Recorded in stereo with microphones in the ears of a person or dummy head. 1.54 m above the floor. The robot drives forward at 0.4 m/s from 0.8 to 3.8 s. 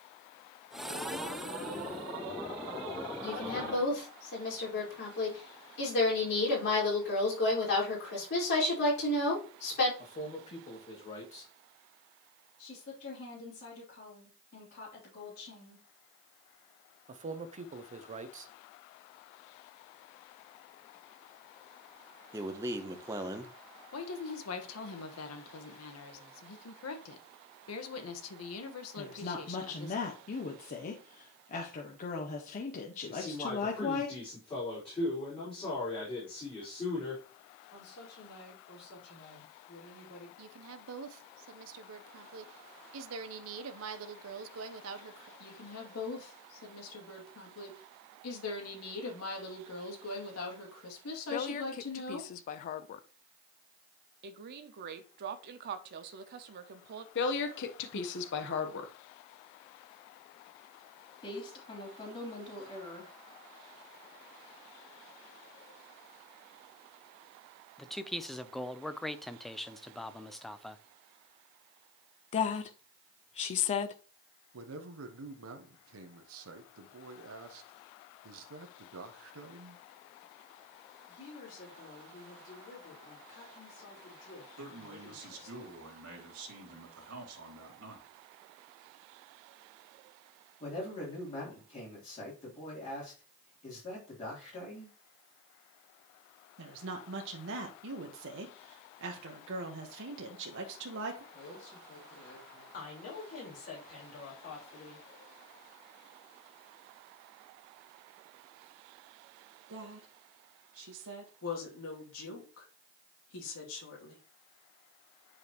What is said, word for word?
You can have both, said Mister Bird promptly. Is there any need of my little girl's going without her Christmas, I should like to know? Spent a former pupil of his writes. She slipped her hand inside her collar and caught at the gold chain. A former pupil of his writes. It would leave McClellan. Why doesn't his wife tell him of that unpleasant mannerism so he can correct it? Bears witness to the universal There's appreciation There's not much in that, you would say. After a girl has fainted, she likes to lie quiet. He's a pretty decent fellow, too, and I'm sorry I didn't see you sooner. On such a night or such a night, would anybody... You can have both, said Mister Bird promptly. Is there any need of my little girl's going without her... You can have both, said Mister Bird promptly. Is there any need of my little girl's going without her Christmas, I should like to know? Kicked to pieces by hard work. A green grape dropped in cocktail so the customer can pull it... Failure kicked to pieces by hard work. Based on a fundamental error. The two pieces of gold were great temptations to Baba Mustafa. Dad, she said. Whenever a new mountain came in sight, the boy asked, is that the Dachstein? Years ago, we had deliberately cut himself adrift. Certainly Missus Gilroy may have seen him at the house on that night. Whenever a new mountain came in sight, the boy asked, is that the Dachstein? There's not much in that, you would say. After a girl has fainted, she likes to lie... I know him, said Pandora thoughtfully. Dad, she said. Was it no joke? He said shortly.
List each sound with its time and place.
3.2 s a woman speaking: 65° left (ahead or behind), 5 m
10.0 s a man speaking: 40° left (ahead or behind), 2.5 m
12.6 s a woman speaking: 55° left (ahead or behind), 3 m
17.1 s a man speaking: 40° right (ahead or behind), 0.7 m
22.3 s a man speaking: 20° right (ahead or behind), 0.8 m
23.9 s a woman speaking: 85° left, 1.4 m
29.0 s a woman speaking: 45° left (ahead or behind), 1.3 m
33.1 s a man speaking: 30° left (ahead or behind), 4 m
37.7 s a woman speaking: 65° left (ahead or behind), 5 m
40.4 s a woman speaking: 75° right (ahead or behind), 0.9 m
45.4 s a woman speaking: 80° left, 2.5 m
51.3 s a woman speaking: 40° left (ahead or behind), 0.7 m
54.2 s a woman speaking: 55° right (ahead or behind), 0.6 m
57.1 s a woman speaking: 65° left (ahead or behind), 1.0 m
61.2 s a woman speaking: 25° left (ahead or behind), 3 m
67.8 s a man speaking: 5° left (ahead or behind), 0.5 m
72.3 s a woman speaking: 40° left (ahead or behind), 0.8 m
74.5 s a man speaking: 80° right, 1.0 m
81.1 s a woman speaking: 50° left (ahead or behind), 3.5 m
84.6 s a man speaking: 85° right, 2.5 m
90.6 s a man speaking: 40° left (ahead or behind), 3.5 m
96.6 s a woman speaking: 65° right (ahead or behind), 1.4 m
101.3 s a man speaking: 40° left (ahead or behind), 3 m
102.7 s a woman speaking: 55° left (ahead or behind), 4.5 m
109.7 s a woman speaking: 85° right, 1.6 m
111.4 s a woman speaking: 80° left, 3 m